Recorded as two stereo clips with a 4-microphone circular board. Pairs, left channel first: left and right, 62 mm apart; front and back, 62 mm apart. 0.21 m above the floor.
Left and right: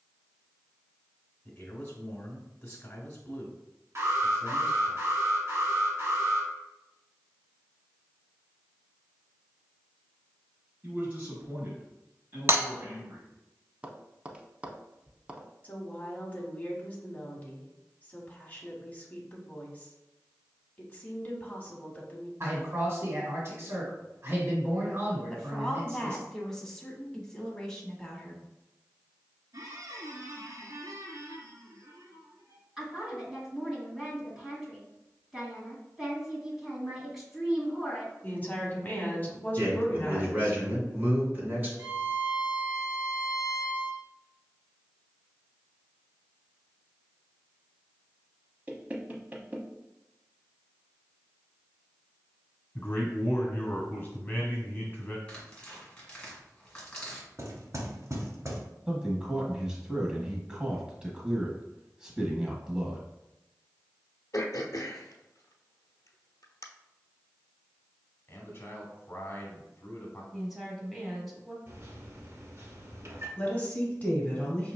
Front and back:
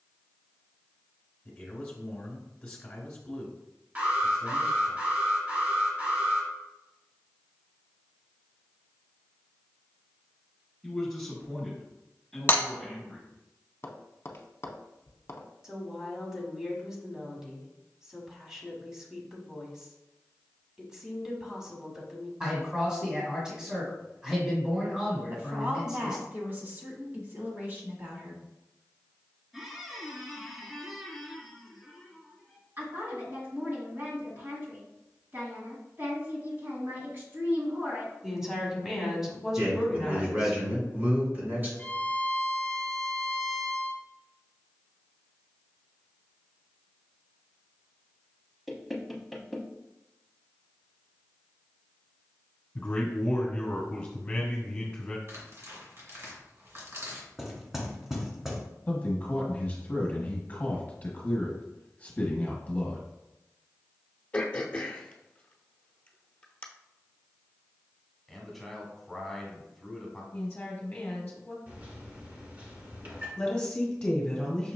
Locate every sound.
1.4 s a man speaking: 55° left, 1.1 m
4.0 s an alarm: 125° right, 1.5 m
10.8 s a man speaking: 85° right, 1.3 m
12.5 s breaking glass: 50° right, 1.1 m
13.8 s tapping: 30° right, 0.5 m
15.6 s a woman speaking: 110° left, 1.1 m
22.4 s a man speaking: 110° right, 2.0 m
25.3 s a woman speaking: 160° left, 1.2 m
29.5 s a squeak: 95° right, 0.8 m
32.8 s a woman speaking: 170° right, 1.8 m
38.2 s a woman speaking: 105° left, 1.2 m
39.6 s a man speaking: 140° right, 2 m
41.8 s a violin: 50° right, 1.5 m
48.7 s knocking: 95° right, 0.7 m
52.8 s a man speaking: 60° left, 1.6 m
55.3 s tearing paper: 160° left, 2 m
57.4 s knocking: 100° right, 1.4 m
58.9 s a man speaking: 25° right, 1.1 m
64.3 s throat clearing: 65° left, 0.7 m
68.3 s a man speaking: 85° left, 1.2 m
70.3 s a woman speaking: 10° right, 1.3 m
71.7 s a microwave: 125° right, 1.4 m
73.4 s a woman speaking: 60° left, 1.5 m